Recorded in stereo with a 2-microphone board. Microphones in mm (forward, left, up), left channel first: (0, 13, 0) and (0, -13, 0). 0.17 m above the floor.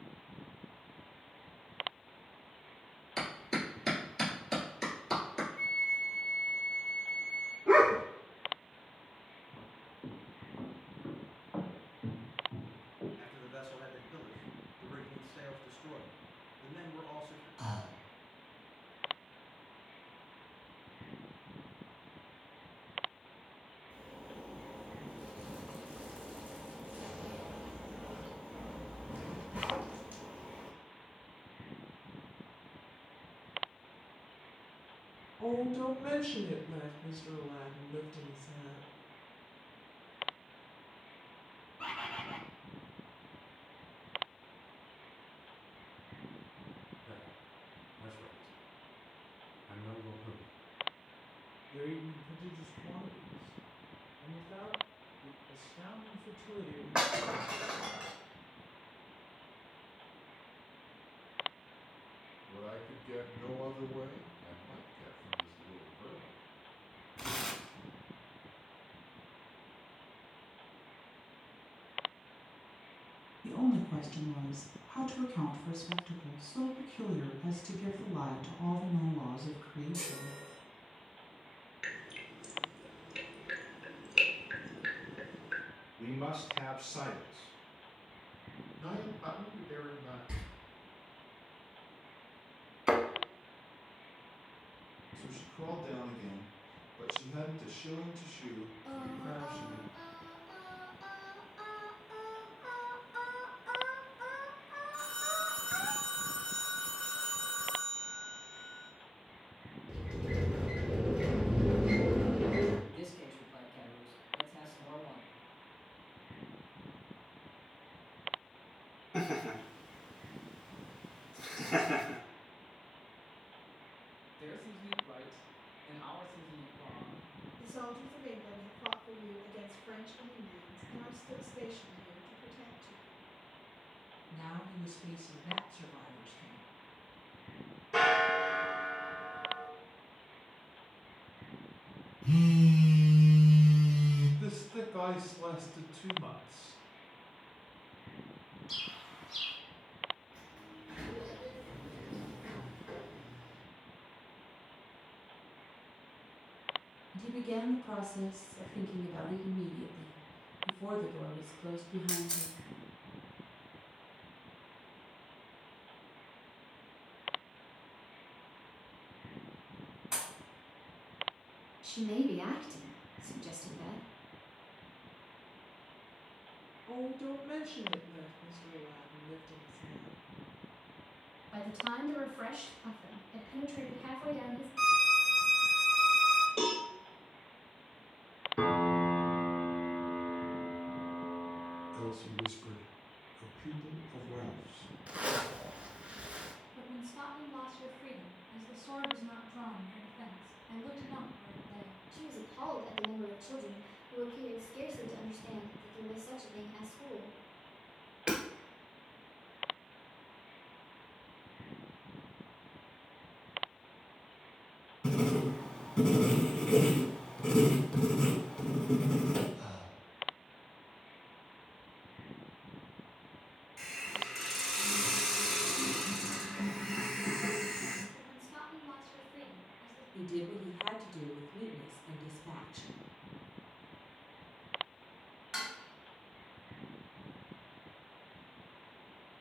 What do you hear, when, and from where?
3.2 s a clap: 10° left (ahead or behind), 2.0 m
5.6 s a flute: 40° left (ahead or behind), 0.7 m
7.7 s a dog barking: 45° right (ahead or behind), 0.8 m
9.5 s footsteps: 75° left (ahead or behind), 0.9 m; by 13.1 s 15° right (ahead or behind), 1.7 m
13.2 s a man speaking: centre (ahead or behind), 1.3 m
17.6 s breathing: 15° right (ahead or behind), 0.5 m
23.9 s a zipper: 80° right, 1.4 m
35.4 s a woman speaking: 20° left (ahead or behind), 1.4 m
41.8 s a bird: 40° left (ahead or behind), 0.7 m
47.0 s a man speaking: 10° right (ahead or behind), 1.5 m
51.7 s a man speaking: 20° left (ahead or behind), 1.5 m
57.0 s breaking glass: 35° right (ahead or behind), 1.5 m
62.5 s a man speaking: 15° left (ahead or behind), 1.3 m
67.2 s tearing paper: 15° left (ahead or behind), 0.6 m
73.4 s a woman speaking: 30° left (ahead or behind), 1.6 m
79.9 s a chime: 20° left (ahead or behind), 1.2 m
81.8 s dripping: 25° right (ahead or behind), 0.7 m
86.0 s a man speaking: 10° left (ahead or behind), 1.6 m
88.8 s a man speaking: 10° right (ahead or behind), 1.5 m
90.3 s a door slam: 40° right (ahead or behind), 1.9 m
92.9 s a thud: 30° right (ahead or behind), 0.6 m
95.2 s a man speaking: 30° left (ahead or behind), 1.7 m
98.8 s singing: 5° right (ahead or behind), 0.7 m
104.9 s a phone ringing: 50° left (ahead or behind), 1.0 m
109.9 s a sliding door: 45° right (ahead or behind), 0.9 m
112.9 s a man speaking: 5° left (ahead or behind), 1.1 m
119.1 s laughter: 20° left (ahead or behind), 1.5 m
124.4 s a man speaking: 20° right (ahead or behind), 1.2 m
127.6 s a woman speaking: 35° right (ahead or behind), 1.7 m
134.3 s a woman speaking: 45° left (ahead or behind), 1.6 m
137.9 s a bell: centre (ahead or behind), 0.6 m
142.2 s a phone buzzing: 40° left (ahead or behind), 1.0 m
144.4 s a man speaking: 5° right (ahead or behind), 1.2 m
148.7 s a bird: 15° right (ahead or behind), 1.0 m
150.3 s a sliding door: 45° right (ahead or behind), 1.3 m
157.1 s a woman speaking: 30° left (ahead or behind), 1.8 m
162.1 s a camera shutter: 25° left (ahead or behind), 0.8 m
170.1 s a pop: 20° right (ahead or behind), 0.9 m
171.8 s a woman speaking: 35° right (ahead or behind), 1.2 m
176.9 s a woman speaking: 30° right (ahead or behind), 1.4 m
181.5 s a woman speaking: 50° right (ahead or behind), 1.5 m
184.8 s a violin: centre (ahead or behind), 0.6 m
186.6 s a cowbell: 10° left (ahead or behind), 1.4 m
188.6 s a piano: 50° left (ahead or behind), 0.7 m
191.9 s a man speaking: 15° right (ahead or behind), 1.5 m
195.1 s a zipper: 65° right (ahead or behind), 0.5 m
196.8 s a woman speaking: 25° right (ahead or behind), 1.2 m
202.1 s a woman speaking: 30° right (ahead or behind), 1.5 m
208.3 s hammering: 35° right (ahead or behind), 1.0 m
215.0 s writing: 30° left (ahead or behind), 0.9 m
219.6 s breathing: 20° right (ahead or behind), 1.2 m
223.8 s a hiss: 5° left (ahead or behind), 1.3 m
228.1 s a woman speaking: 5° right (ahead or behind), 1.3 m
230.1 s a woman speaking: 10° left (ahead or behind), 1.1 m
235.5 s dishes clattering: 20° right (ahead or behind), 0.9 m